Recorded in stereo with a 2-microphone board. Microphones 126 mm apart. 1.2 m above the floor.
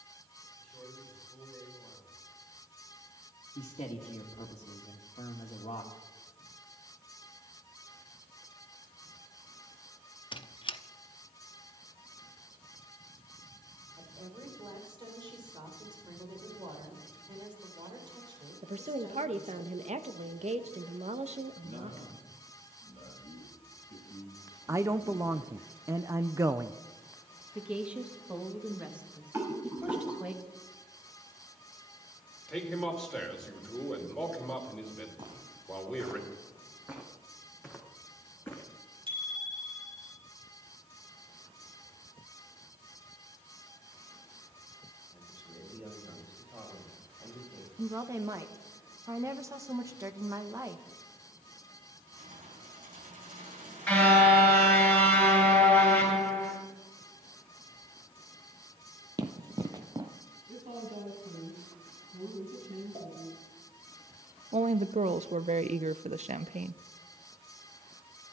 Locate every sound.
0.6 s a man speaking: 5° left (ahead or behind), 9.5 m
3.5 s a man speaking: 50° left (ahead or behind), 1.8 m
10.3 s a squeak: 40° left (ahead or behind), 0.7 m
13.9 s a woman speaking: 35° right (ahead or behind), 3.5 m
18.6 s a woman speaking: 60° right (ahead or behind), 1.1 m
21.6 s a man speaking: 65° right (ahead or behind), 10 m
24.7 s a man speaking: 25° right (ahead or behind), 0.5 m
27.6 s a woman speaking: 10° right (ahead or behind), 2 m
29.3 s a rattle: 20° right (ahead or behind), 5 m
32.5 s a man speaking: 5° left (ahead or behind), 3 m
35.2 s footsteps: 40° right (ahead or behind), 3 m; by 38.6 s 20° left (ahead or behind), 3.5 m
39.1 s a bicycle bell: 40° right (ahead or behind), 5 m
45.1 s a man speaking: 15° right (ahead or behind), 5 m
47.8 s a woman speaking: 25° right (ahead or behind), 1.3 m
52.1 s keys jangling: 90° right, 7 m
53.9 s a car horn: 10° left (ahead or behind), 9.5 m
59.2 s running footsteps: 30° right (ahead or behind), 1.3 m
60.5 s a woman speaking: 75° right (ahead or behind), 8.5 m
62.9 s a pop: 60° right (ahead or behind), 9 m
64.5 s a woman speaking: 65° right (ahead or behind), 0.5 m